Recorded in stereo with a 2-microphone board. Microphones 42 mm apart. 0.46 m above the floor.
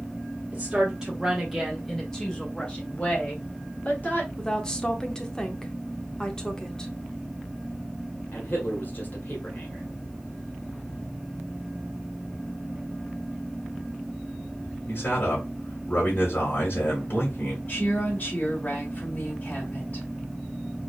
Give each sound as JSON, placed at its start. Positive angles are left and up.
{"t": 0.5, "sound": "a woman speaking", "side_deg": -25, "distance_m": 1.3}
{"t": 4.4, "sound": "a woman speaking", "side_deg": 20, "distance_m": 0.7}
{"t": 8.3, "sound": "a man speaking", "side_deg": 50, "distance_m": 1.5}
{"t": 14.9, "sound": "a man speaking", "side_deg": 45, "distance_m": 2.0}
{"t": 17.7, "sound": "a woman speaking", "side_deg": 35, "distance_m": 1.7}